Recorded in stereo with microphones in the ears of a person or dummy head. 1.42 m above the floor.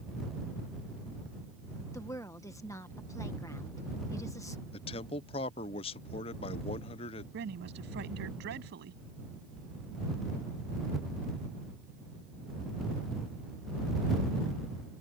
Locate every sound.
1.9 s a woman speaking: 20° left (ahead or behind)
4.7 s a man speaking: 30° left (ahead or behind)
7.3 s a man speaking: 60° right (ahead or behind)